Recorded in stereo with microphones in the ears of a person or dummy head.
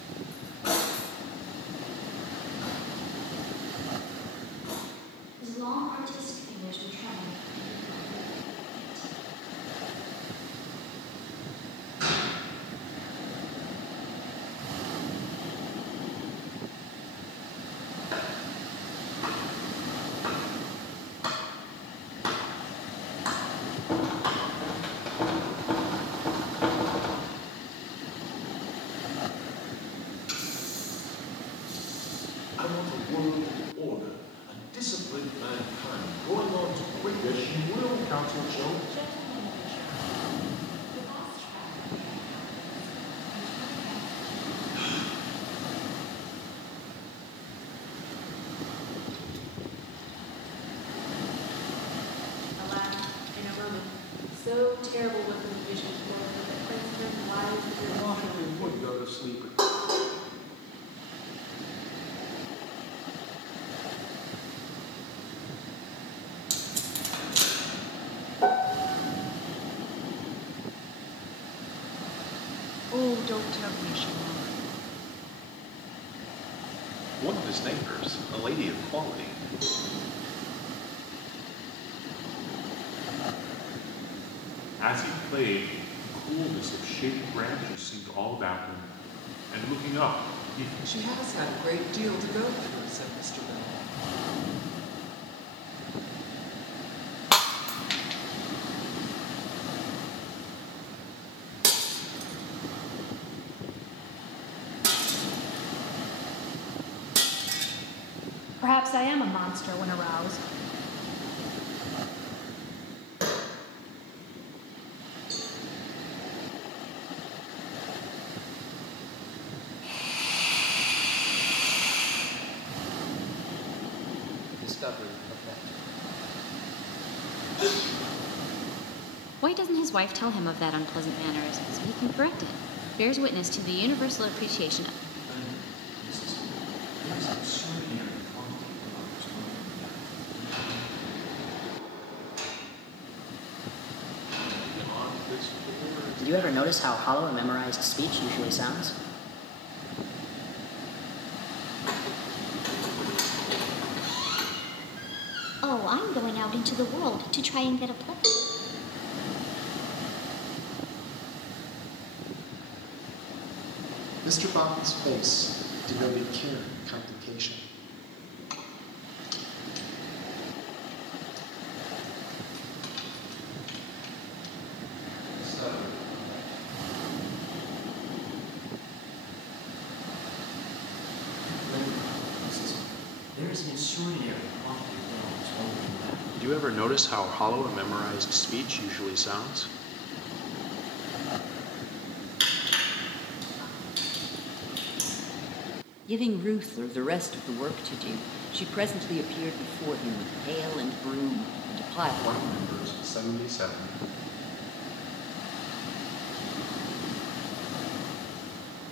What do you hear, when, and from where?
0.3 s cutlery clinking: 25° left (ahead or behind), 4 m
5.4 s a woman speaking: 20° right (ahead or behind), 3.5 m
12.0 s a gunshot: 85° right, 5 m
18.1 s chopping: 30° right (ahead or behind), 3.5 m
23.9 s a rattle: 10° right (ahead or behind), 2 m
30.3 s a running tap: 5° left (ahead or behind), 5 m
32.6 s a man speaking: 25° left (ahead or behind), 2.5 m
36.9 s a man speaking: 20° left (ahead or behind), 2 m
38.9 s a woman speaking: 55° right (ahead or behind), 5 m
44.7 s a gasp: 25° right (ahead or behind), 3.5 m
49.1 s a child speaking: 35° right (ahead or behind), 2.5 m
52.6 s a woman speaking: 60° right (ahead or behind), 1.1 m
57.9 s a man speaking: 25° left (ahead or behind), 1.5 m
59.6 s dishes clattering: 20° right (ahead or behind), 2.5 m
66.5 s tape being pulled: 30° right (ahead or behind), 2 m
68.4 s a piano: 25° left (ahead or behind), 1.7 m
72.9 s a woman speaking: 10° left (ahead or behind), 0.7 m
77.2 s a man speaking: 5° left (ahead or behind), 1.0 m
79.6 s a cowbell: 30° right (ahead or behind), 4 m
84.8 s a man speaking: 45° left (ahead or behind), 1.1 m
90.8 s a woman speaking: 60° right (ahead or behind), 1.7 m
97.3 s breaking glass: 10° left (ahead or behind), 0.6 m
101.6 s breaking glass: 60° right (ahead or behind), 0.7 m
108.6 s a woman speaking: 35° left (ahead or behind), 0.9 m
113.2 s a clap: 55° right (ahead or behind), 4 m
115.3 s a cowbell: 50° right (ahead or behind), 5 m
119.8 s a hiss: 15° left (ahead or behind), 4.5 m
124.5 s a man speaking: 10° right (ahead or behind), 1.4 m
127.6 s a sneeze: 45° left (ahead or behind), 2 m
129.4 s a woman speaking: 65° left (ahead or behind), 0.5 m
135.0 s a man speaking: 30° left (ahead or behind), 3 m
140.4 s a sliding door: 80° right, 4 m
144.6 s a man speaking: 60° right (ahead or behind), 1.0 m
146.2 s a man speaking: 30° left (ahead or behind), 0.8 m
151.9 s a squeak: 15° left (ahead or behind), 1.4 m
155.6 s a woman speaking: 45° left (ahead or behind), 0.7 m
158.2 s a cowbell: centre (ahead or behind), 3.5 m
164.2 s a man speaking: 70° right (ahead or behind), 1.1 m
168.5 s keys jangling: 75° left (ahead or behind), 1.7 m
175.3 s a man speaking: 65° right (ahead or behind), 3 m
181.5 s a man speaking: 70° right (ahead or behind), 2.5 m
186.3 s a man speaking: centre (ahead or behind), 0.6 m
192.4 s crushing: 45° right (ahead or behind), 3 m
196.1 s a woman speaking: 5° left (ahead or behind), 0.6 m
202.2 s a man speaking: 70° left (ahead or behind), 1.5 m